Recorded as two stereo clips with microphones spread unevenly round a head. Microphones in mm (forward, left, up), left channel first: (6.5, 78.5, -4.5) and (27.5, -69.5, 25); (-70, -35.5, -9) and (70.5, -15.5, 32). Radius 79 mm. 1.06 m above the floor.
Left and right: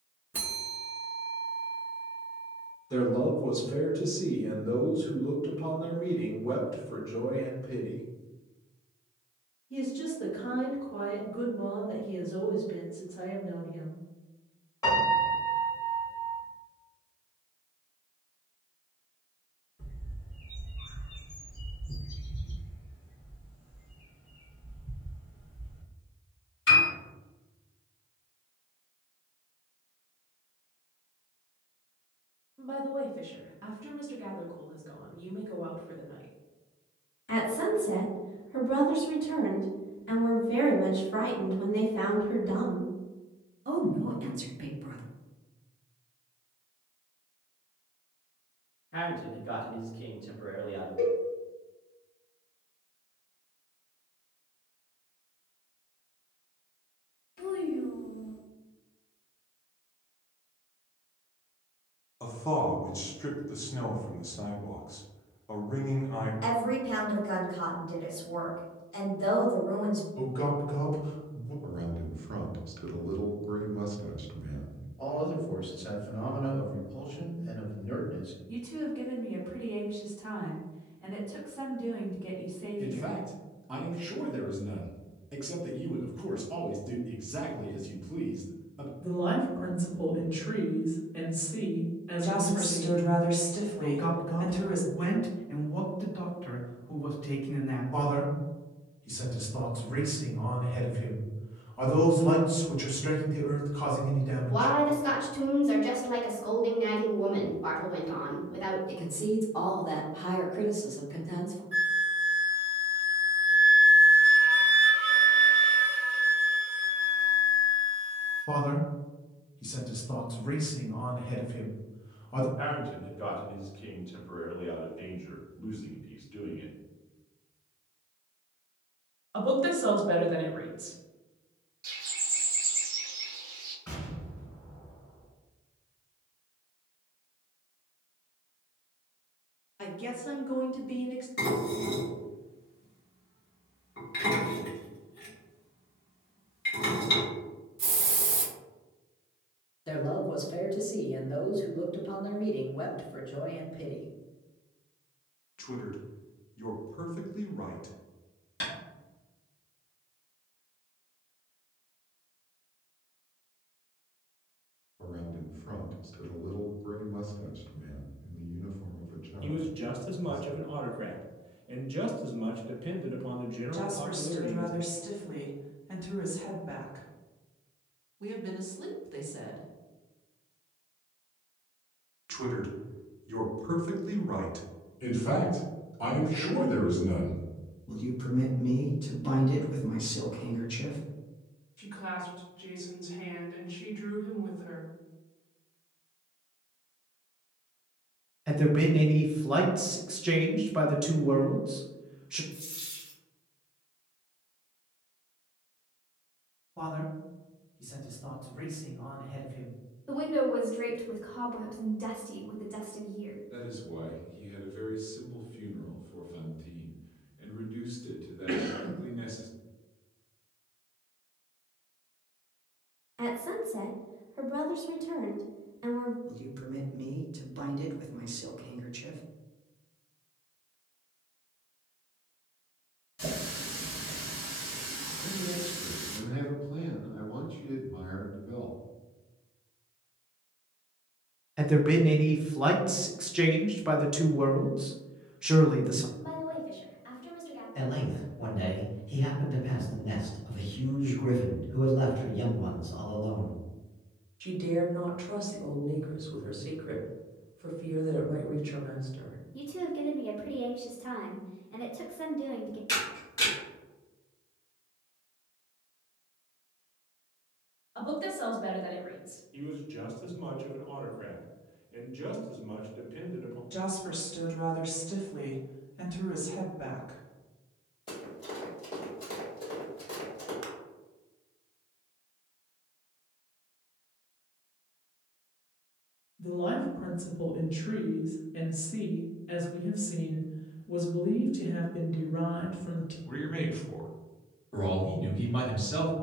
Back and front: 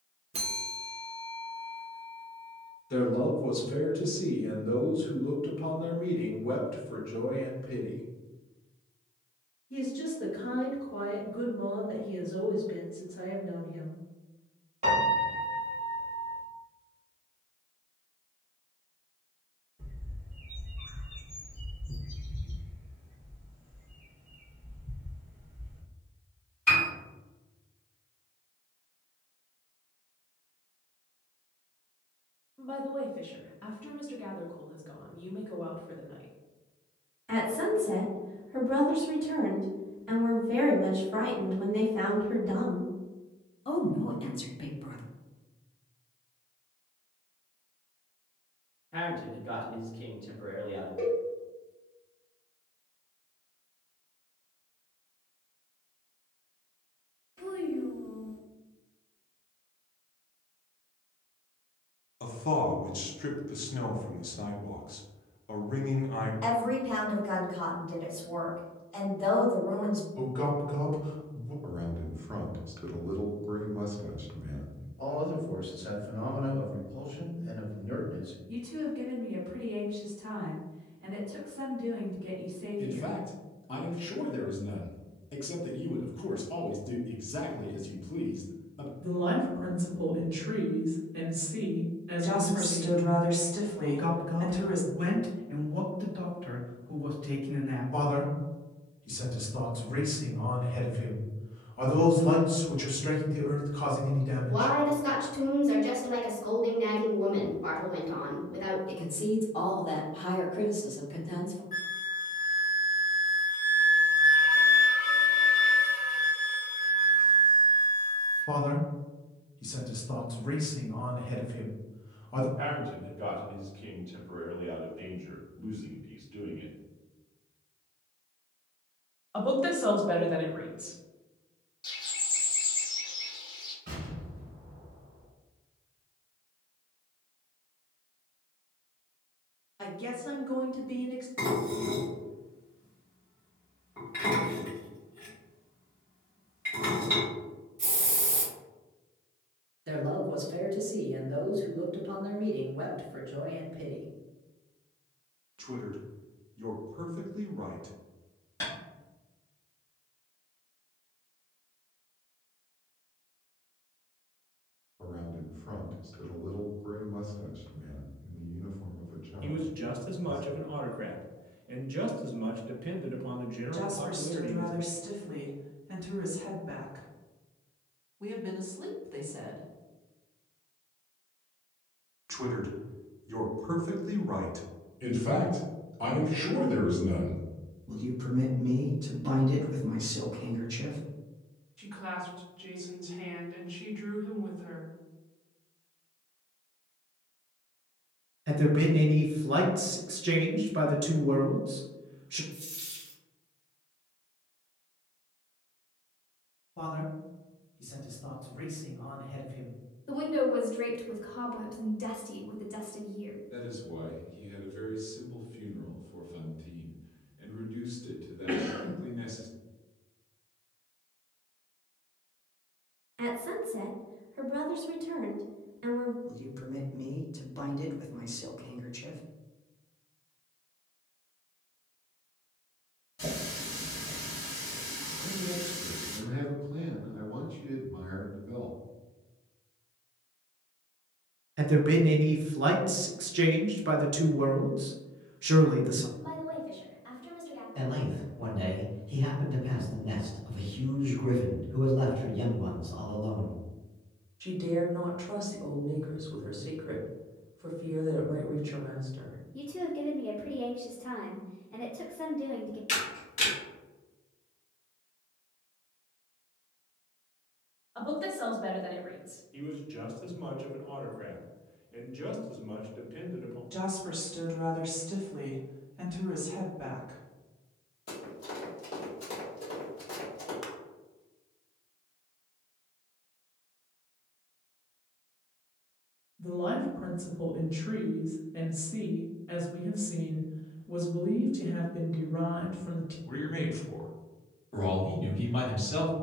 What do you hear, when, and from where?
0.3 s a bell: 5° left, 0.5 m
2.9 s a man speaking: 165° left, 0.9 m
9.7 s a woman speaking: 165° left, 1.0 m
14.8 s a piano: 25° left, 1.2 m
19.8 s a bird: 125° left, 1.5 m
26.7 s a piano: 105° left, 1.8 m
32.6 s a woman speaking: 155° right, 0.6 m
37.3 s a woman speaking: 100° left, 1.6 m
43.6 s a woman speaking: 130° right, 0.7 m
48.9 s a man speaking: 105° left, 1.2 m
51.0 s a cowbell: 135° left, 1.4 m
57.4 s a child speaking: 85° left, 1.1 m
62.2 s a man speaking: 170° left, 0.6 m
66.4 s a woman speaking: 110° left, 1.7 m
70.2 s a man speaking: 120° left, 1.5 m
71.6 s a man speaking: 75° right, 0.5 m
75.0 s a man speaking: 160° left, 1.5 m
78.5 s a woman speaking: 25° left, 0.8 m
82.8 s a man speaking: 175° right, 0.5 m
89.0 s a woman speaking: 30° left, 1.2 m
92.2 s a woman speaking: 95° left, 1.7 m
93.8 s a man speaking: 55° left, 1.1 m
97.9 s a man speaking: 170° left, 1.4 m
104.5 s a woman speaking: 165° left, 1.5 m
108.9 s a woman speaking: 160° left, 1.0 m
111.7 s a flute: 135° right, 0.7 m
118.5 s a man speaking: 145° left, 0.6 m
122.6 s a man speaking: 60° left, 1.3 m
129.3 s a woman speaking: 80° right, 0.9 m
131.8 s a bird: 120° right, 0.6 m
133.9 s an explosion: 25° left, 1.5 m
139.8 s a woman speaking: 130° left, 1.0 m
141.4 s dishes clattering: 85° left, 1.3 m
147.8 s a hiss: 30° right, 1.0 m
149.9 s a man speaking: 45° left, 0.9 m
155.6 s a man speaking: 70° left, 0.7 m
158.6 s tapping: 105° left, 1.2 m
165.0 s a man speaking: 120° left, 1.4 m
169.4 s a man speaking: 25° right, 0.6 m
173.7 s a woman speaking: 15° left, 1.0 m
178.2 s a woman speaking: 75° right, 0.9 m
182.3 s a man speaking: 70° right, 0.7 m
185.0 s a man speaking: 145° left, 1.6 m
187.9 s a man speaking: 80° left, 0.7 m
191.8 s a woman speaking: 100° left, 1.7 m
198.5 s a man speaking: 5° left, 0.8 m
202.5 s a dropped coin: 30° left, 1.0 m
206.8 s a man speaking: 175° right, 1.1 m
210.1 s a woman speaking: 175° left, 0.9 m
213.5 s a man speaking: 150° left, 1.3 m
218.5 s a cough: 85° right, 0.7 m
223.2 s a woman speaking: 10° right, 0.7 m
226.3 s a man speaking: 105° right, 0.6 m
233.2 s a running tap: 120° left, 1.5 m
235.2 s a man speaking: 45° left, 1.2 m
241.6 s a man speaking: 5° left, 0.5 m
246.2 s a woman speaking: 100° left, 1.7 m
247.8 s a man speaking: 70° left, 1.3 m
254.4 s a woman speaking: 70° right, 0.8 m
259.5 s a woman speaking: 110° left, 1.0 m
262.9 s a camera shutter: 165° left, 0.8 m
267.9 s a woman speaking: 100° left, 1.5 m
269.5 s a man speaking: 100° right, 0.8 m
273.7 s a woman speaking: 95° left, 1.5 m
278.1 s running footsteps: 165° left, 1.5 m; by 280.5 s 115° left, 1.9 m
280.6 s crushing: 85° right, 0.6 m
286.4 s a woman speaking: 125° left, 0.8 m
293.2 s a man speaking: 160° left, 0.5 m
294.7 s a man speaking: 150° left, 1.2 m